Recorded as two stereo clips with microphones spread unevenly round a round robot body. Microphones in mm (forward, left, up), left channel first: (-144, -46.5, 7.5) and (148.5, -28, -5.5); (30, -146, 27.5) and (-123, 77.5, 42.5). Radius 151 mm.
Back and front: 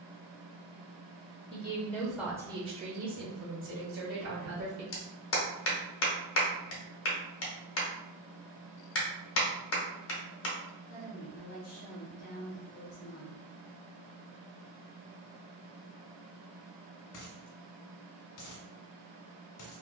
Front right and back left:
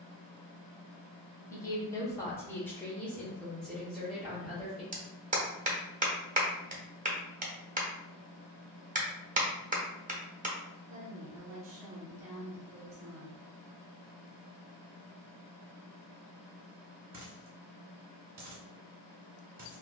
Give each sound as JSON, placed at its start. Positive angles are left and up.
{"t": 1.5, "sound": "a woman speaking", "azimuth_deg": -115, "distance_m": 0.9}
{"t": 4.9, "sound": "a clap", "azimuth_deg": 175, "distance_m": 0.9}
{"t": 10.9, "sound": "a woman speaking", "azimuth_deg": 150, "distance_m": 1.2}
{"t": 17.1, "sound": "a dropped coin", "azimuth_deg": -175, "distance_m": 1.4}